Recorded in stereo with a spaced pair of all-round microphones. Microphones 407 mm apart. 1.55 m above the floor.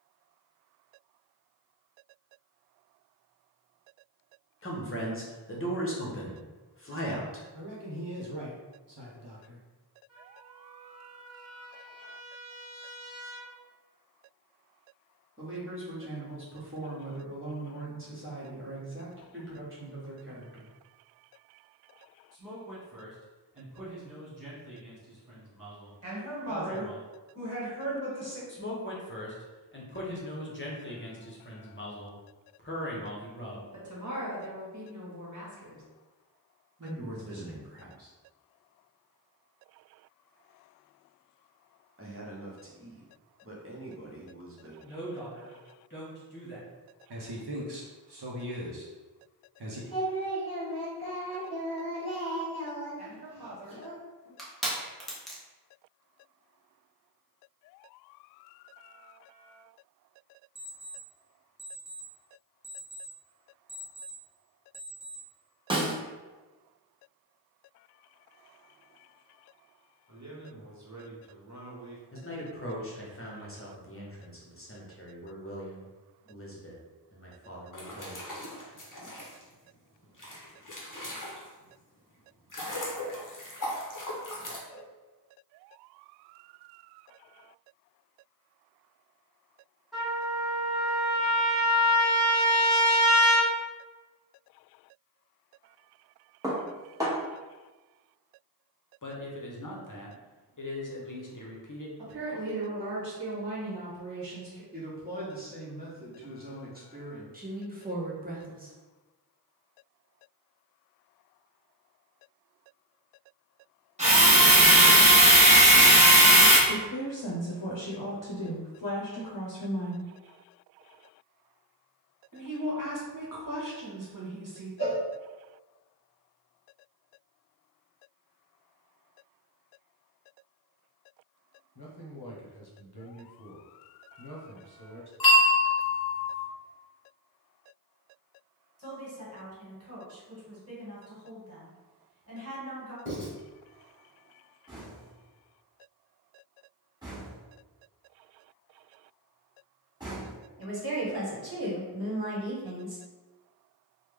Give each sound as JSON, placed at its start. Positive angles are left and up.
{"t": 4.6, "sound": "a man speaking", "side_deg": 30, "distance_m": 0.7}
{"t": 7.5, "sound": "a man speaking", "side_deg": -80, "distance_m": 0.8}
{"t": 10.1, "sound": "a trumpet", "side_deg": 25, "distance_m": 1.9}
{"t": 15.4, "sound": "a man speaking", "side_deg": -30, "distance_m": 1.1}
{"t": 22.3, "sound": "a man speaking", "side_deg": -50, "distance_m": 1.3}
{"t": 26.0, "sound": "a woman speaking", "side_deg": -35, "distance_m": 1.5}
{"t": 28.5, "sound": "a man speaking", "side_deg": 30, "distance_m": 0.8}
{"t": 33.7, "sound": "a woman speaking", "side_deg": -40, "distance_m": 1.1}
{"t": 36.8, "sound": "a man speaking", "side_deg": -35, "distance_m": 1.1}
{"t": 42.0, "sound": "a man speaking", "side_deg": -30, "distance_m": 0.7}
{"t": 44.8, "sound": "a woman speaking", "side_deg": 25, "distance_m": 1.6}
{"t": 47.1, "sound": "a man speaking", "side_deg": -65, "distance_m": 0.6}
{"t": 49.9, "sound": "singing", "side_deg": 15, "distance_m": 1.2}
{"t": 53.0, "sound": "a woman speaking", "side_deg": -60, "distance_m": 1.0}
{"t": 54.4, "sound": "crushing", "side_deg": 0, "distance_m": 0.7}
{"t": 60.5, "sound": "an alarm clock", "side_deg": 0, "distance_m": 0.7}
{"t": 65.7, "sound": "a snare drum", "side_deg": -10, "distance_m": 0.6}
{"t": 70.1, "sound": "a man speaking", "side_deg": -40, "distance_m": 0.9}
{"t": 72.1, "sound": "a man speaking", "side_deg": 30, "distance_m": 0.9}
{"t": 77.7, "sound": "a splash", "side_deg": 50, "distance_m": 0.6}
{"t": 84.7, "sound": "a cowbell", "side_deg": -25, "distance_m": 1.8}
{"t": 89.9, "sound": "a trumpet", "side_deg": 0, "distance_m": 1.6}
{"t": 96.4, "sound": "dishes clattering", "side_deg": -10, "distance_m": 0.9}
{"t": 99.0, "sound": "a man speaking", "side_deg": 50, "distance_m": 0.7}
{"t": 102.0, "sound": "a woman speaking", "side_deg": -60, "distance_m": 0.9}
{"t": 104.7, "sound": "a man speaking", "side_deg": -20, "distance_m": 1.1}
{"t": 107.3, "sound": "a woman speaking", "side_deg": -20, "distance_m": 0.8}
{"t": 114.0, "sound": "a drill", "side_deg": -15, "distance_m": 1.2}
{"t": 116.7, "sound": "a woman speaking", "side_deg": 80, "distance_m": 0.6}
{"t": 122.3, "sound": "a woman speaking", "side_deg": -50, "distance_m": 1.0}
{"t": 124.8, "sound": "a cowbell", "side_deg": -50, "distance_m": 1.2}
{"t": 131.8, "sound": "a man speaking", "side_deg": 60, "distance_m": 0.8}
{"t": 135.2, "sound": "a bell", "side_deg": 60, "distance_m": 0.7}
{"t": 138.8, "sound": "a woman speaking", "side_deg": -35, "distance_m": 1.5}
{"t": 143.1, "sound": "writing", "side_deg": -20, "distance_m": 1.8}
{"t": 144.7, "sound": "knocking", "side_deg": -10, "distance_m": 1.4}
{"t": 150.6, "sound": "a woman speaking", "side_deg": -60, "distance_m": 1.0}